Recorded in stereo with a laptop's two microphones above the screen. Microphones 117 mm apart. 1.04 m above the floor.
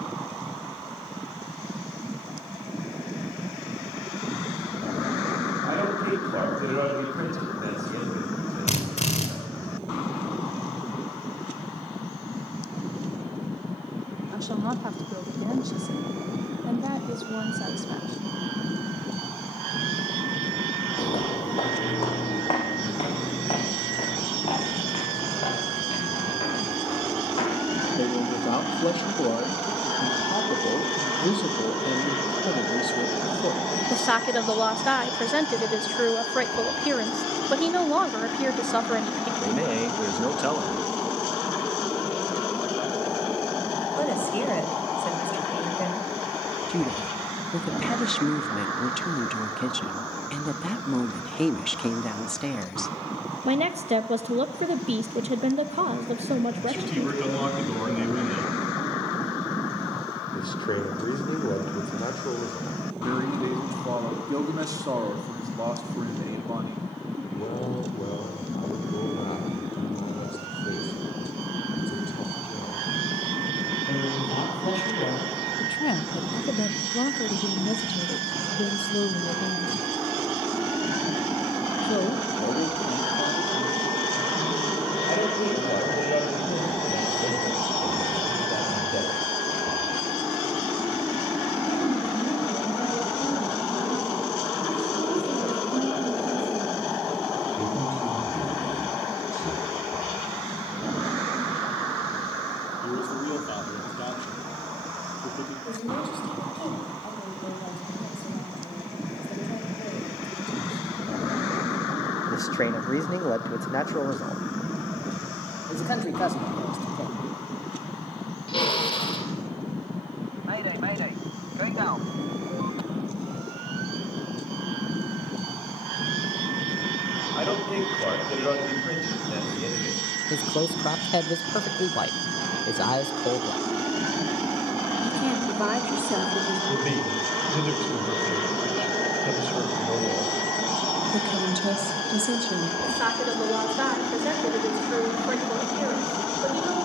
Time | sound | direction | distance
5.7 | a man speaking | 30° right (ahead or behind) | 7 m
8.7 | a drill | 85° left | 4 m
14.3 | a woman speaking | 35° right (ahead or behind) | 1.9 m
21.0 | footsteps | 60° left (ahead or behind) | 3 m
28.0 | a man speaking | 50° left (ahead or behind) | 2.5 m
33.9 | a woman speaking | 5° left (ahead or behind) | 0.7 m
39.4 | a man speaking | 5° right (ahead or behind) | 1.2 m
44.0 | a woman speaking | 15° left (ahead or behind) | 4.5 m
46.7 | a woman speaking | 5° left (ahead or behind) | 1.3 m
53.5 | a woman speaking | 75° right (ahead or behind) | 1.0 m
56.6 | a man speaking | 5° right (ahead or behind) | 8 m
60.3 | a man speaking | 45° left (ahead or behind) | 3 m
63.0 | a man speaking | 35° right (ahead or behind) | 2.5 m
67.3 | a man speaking | 60° left (ahead or behind) | 3.5 m
73.9 | a man speaking | 70° left (ahead or behind) | 7.5 m
75.6 | a woman speaking | 45° left (ahead or behind) | 0.5 m
76.9 | a woman speaking | 55° left (ahead or behind) | 1.6 m
81.8 | a man speaking | 80° left | 1.8 m
85.1 | a man speaking | 80° left | 4.5 m
91.6 | a woman speaking | 65° left (ahead or behind) | 7 m
97.6 | a man speaking | 25° left (ahead or behind) | 8.5 m
102.8 | a man speaking | 50° left (ahead or behind) | 2 m
105.7 | a woman speaking | 50° left (ahead or behind) | 6 m
112.3 | a man speaking | 30° left (ahead or behind) | 1.3 m
115.7 | a man speaking | 25° left (ahead or behind) | 3 m
118.5 | a drill | 50° left (ahead or behind) | 3 m
120.5 | a man speaking | 50° right (ahead or behind) | 0.9 m
127.3 | a man speaking | 10° left (ahead or behind) | 4.5 m
130.3 | a man speaking | 45° left (ahead or behind) | 0.6 m
135.0 | a woman speaking | 20° right (ahead or behind) | 2.5 m
136.7 | a man speaking | 10° right (ahead or behind) | 5 m
141.1 | a woman speaking | 55° right (ahead or behind) | 2 m
142.8 | a woman speaking | 20° right (ahead or behind) | 4.5 m